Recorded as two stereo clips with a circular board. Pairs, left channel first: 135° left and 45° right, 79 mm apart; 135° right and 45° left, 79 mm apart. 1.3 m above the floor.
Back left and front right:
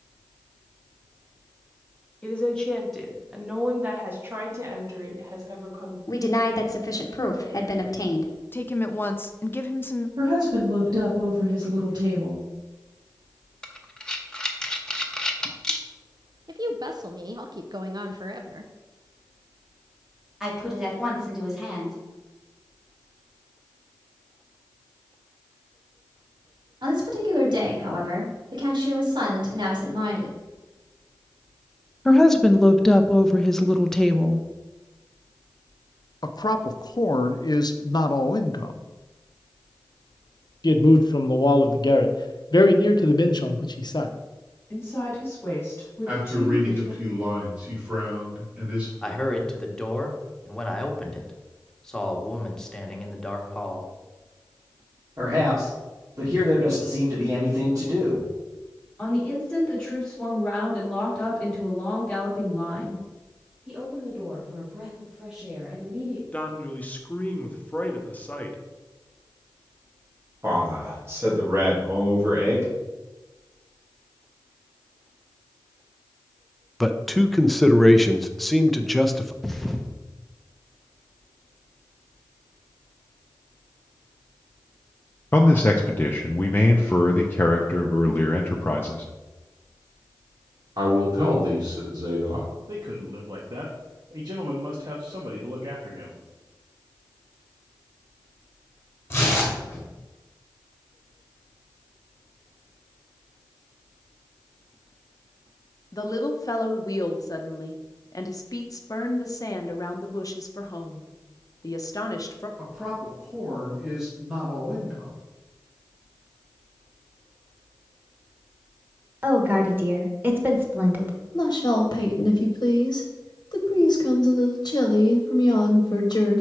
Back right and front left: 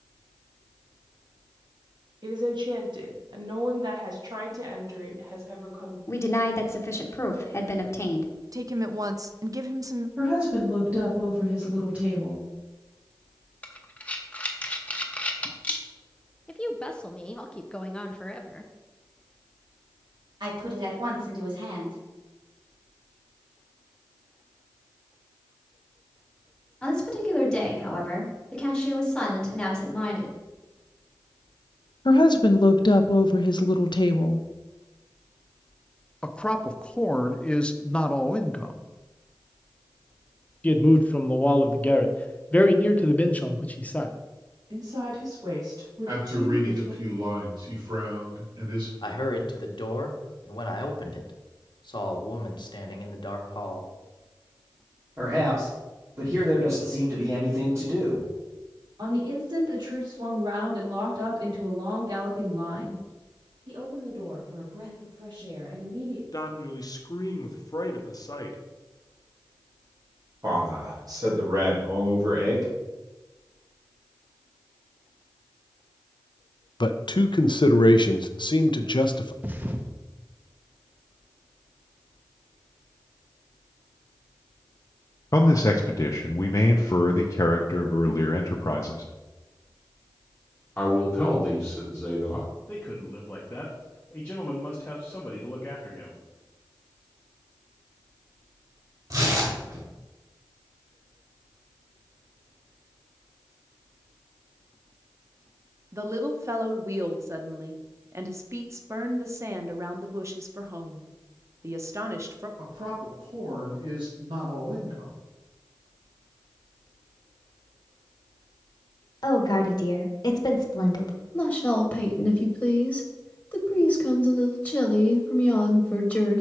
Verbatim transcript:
It is enchanted, and no one that has tried to enter it has ever come We forth. denied that sufficient proof had been obtained. Take him at once, and give him some... Her husband looked up over his little table. If you bustle me, I'll keep going on forever. I put it at once into his hand. On this particular day, however, the cashier was silent and absent-minded. Her husband looked up over his little table. A crop of corn is not all income. He had moved from the wall of the garret, very near to the bench on which he sat. Inside his waist... After reading a few lines, he frowned, and his... I hurried to the door, and when I opened it, saw a woman standing in the dark hall. Perhaps, but here there doesn't seem to be anything to do. On the instant, the troop swung round and locked up into a long galloping line. He opened the door for a breath of fresh air, and immediately... Don nearly screamed with fright at the sight. "Ah," said the rat all over egg. But two considerations seemed to justify... From this expedition, we may infer the character of earlier enterprises. "I will tell thee," said Zadok. "They couldn't live like that. A gentleman must have somebody to look after him." The little fellow wheeled suddenly, and his feet spurned the sand around the bushes for home. The astonished fr- A crop of corn is not all income. Oh, Garby dear, it's been splendid. Mush all Peyton, if you please. The breeze comes a little chilly from yon verdure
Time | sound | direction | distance
2.2 | a woman speaking | 60° left | 1.6 m
6.1 | a woman speaking | 175° left | 0.8 m
8.5 | a woman speaking | 75° left | 0.5 m
10.2 | a woman speaking | 30° right | 1.5 m
13.6 | breathing | 165° right | 0.7 m
16.5 | a woman speaking | 60° right | 0.5 m
20.4 | a woman speaking | 40° left | 2.5 m
26.8 | a woman speaking | 55° right | 2 m
32.0 | a woman speaking | 140° right | 0.6 m
36.2 | a man speaking | 150° left | 0.5 m
40.6 | a man speaking | 155° left | 0.7 m
44.7 | a woman speaking | 75° left | 2.5 m
46.1 | a man speaking | 30° left | 3.5 m
49.0 | a man speaking | 145° right | 1.0 m
55.2 | a man speaking | straight ahead | 2.5 m
59.0 | a woman speaking | 55° left | 3 m
63.7 | a woman speaking | 40° left | 2.5 m
66.3 | a man speaking | 160° right | 0.9 m
70.4 | a man speaking | 10° left | 2.5 m
76.8 | a man speaking | 135° right | 0.5 m
79.4 | a thud | 50° left | 0.6 m
85.3 | a man speaking | 170° right | 0.6 m
90.8 | a man speaking | 60° right | 1.7 m
92.7 | a man speaking | 70° right | 1.1 m
99.1 | tearing paper | 75° left | 2 m
105.9 | a woman speaking | 95° left | 0.8 m
112.6 | a man speaking | 35° left | 1.8 m
119.2 | a woman speaking | 110° right | 1.1 m
121.3 | a woman speaking | 160° left | 1.0 m